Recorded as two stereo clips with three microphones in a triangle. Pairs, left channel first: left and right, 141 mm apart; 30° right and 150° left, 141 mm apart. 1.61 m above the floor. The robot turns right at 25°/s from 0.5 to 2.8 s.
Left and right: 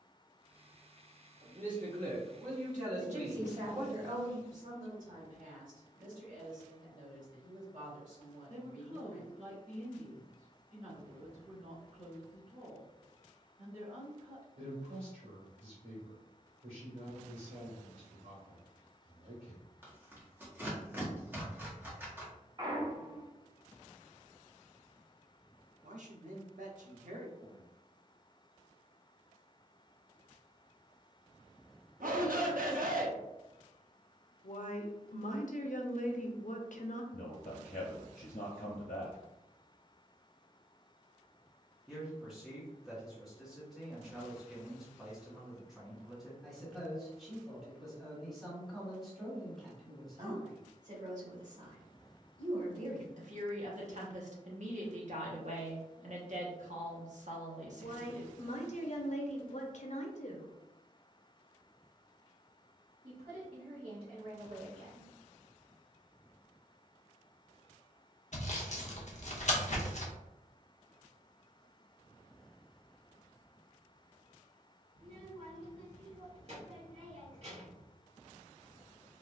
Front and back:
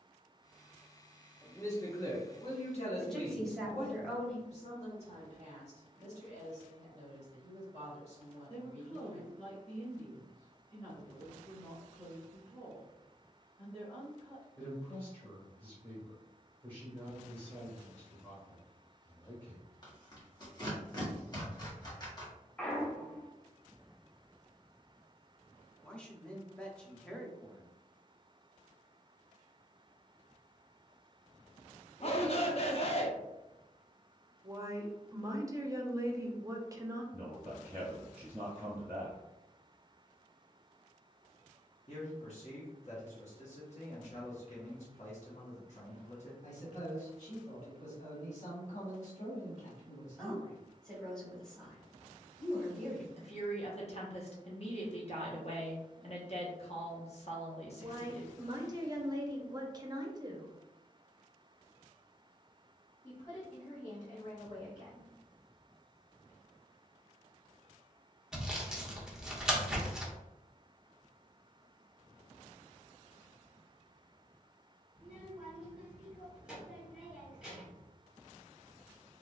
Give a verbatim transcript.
Mister Clerk, will you tell us, The gypsy please, sat with what... her elbows. Some little time passed. Mister Edison had noticed that he was bothered somewhat They in were reading clothed print. like the Indians. In other words, were not clothed at all. And their uncut... It impressed her, his favor, for she naturally sat next to Bacco. Okay. Why should men fetch and carry for him? Why, my dear young lady, what cannot... No, thank heaven, she's not come to that. You perceive that his rusticity and shallow skimmings placed him under the train of Latin? I suppose she thought it was only some common strolling cat who was hungry, said Rosa with a sigh. You are very... The fury of the tempest immediately died away, and a dead calm sullenly succeeded. Why, my dear young lady, what can I do? He put it in her hand and ran away again.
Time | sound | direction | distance
1.4 | a man speaking | 105° right | 1.4 m
3.0 | a woman speaking | 120° right | 1.4 m
4.5 | a woman speaking | 70° right | 1.9 m
8.5 | a woman speaking | 100° right | 1.7 m
14.6 | a man speaking | 105° right | 1.5 m
19.8 | tearing paper | 30° right | 1.1 m
22.6 | a clunk | 105° right | 0.7 m
25.8 | a man speaking | 115° right | 0.7 m
32.0 | a shout | 75° right | 0.7 m
34.4 | a woman speaking | 85° left | 0.6 m
37.1 | a man speaking | 75° left | 1.2 m
41.9 | a man speaking | straight ahead | 1.1 m
46.4 | a man speaking | straight ahead | 1.7 m
50.2 | a woman speaking | 115° right | 1.8 m
53.2 | a woman speaking | 70° right | 1.0 m
57.8 | a woman speaking | 95° left | 0.6 m
63.0 | a woman speaking | 75° right | 1.4 m
68.3 | sawing | 65° left | 0.7 m
75.0 | a child speaking | 125° right | 1.8 m